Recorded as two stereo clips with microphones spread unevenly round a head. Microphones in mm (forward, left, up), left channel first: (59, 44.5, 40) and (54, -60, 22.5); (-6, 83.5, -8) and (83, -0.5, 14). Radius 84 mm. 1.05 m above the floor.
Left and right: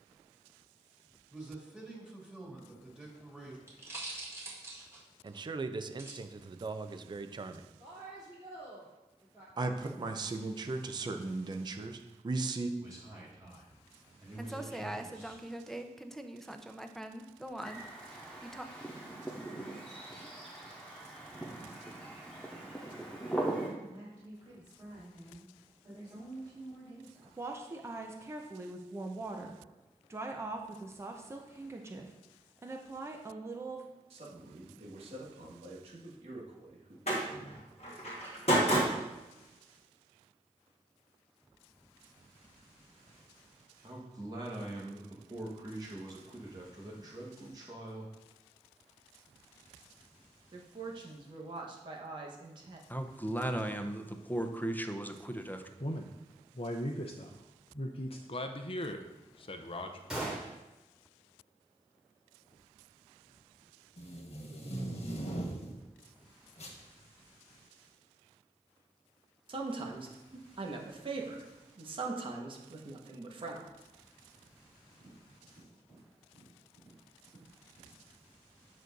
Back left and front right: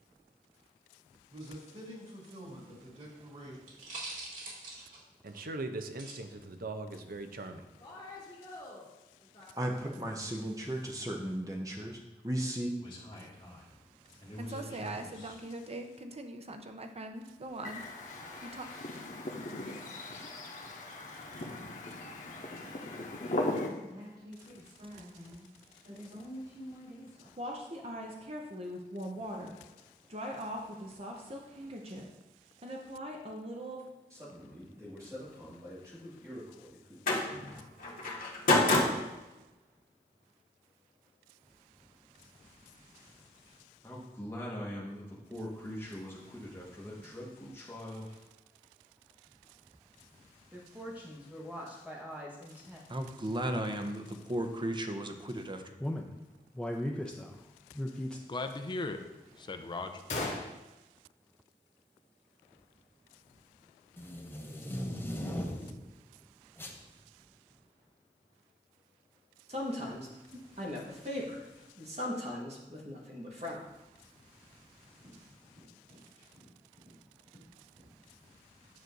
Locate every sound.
1.3 s a man speaking: 15° right, 2.5 m
3.7 s a pop: 30° right, 2.5 m
5.2 s a man speaking: 50° right, 0.6 m
7.8 s a woman speaking: 160° right, 3 m
9.6 s a man speaking: 115° right, 0.6 m
12.8 s a man speaking: 160° right, 1.8 m
14.4 s a woman speaking: 5° right, 0.7 m
17.6 s a bird: 165° left, 0.8 m
23.8 s a woman speaking: 50° right, 3.5 m
27.4 s a woman speaking: 65° right, 0.7 m
34.1 s a man speaking: 120° right, 1.7 m
37.1 s a door slam: 135° left, 1.6 m
43.8 s a man speaking: 150° right, 1.3 m
50.5 s a woman speaking: 130° right, 1.1 m
52.9 s a man speaking: 10° left, 0.7 m
55.8 s a man speaking: 60° left, 0.6 m
58.3 s a man speaking: 115° left, 0.6 m
60.1 s a gunshot: 175° left, 0.9 m
64.0 s tape being pulled: 65° left, 1.2 m
69.5 s a man speaking: 95° right, 1.2 m
75.0 s tapping: 105° right, 3 m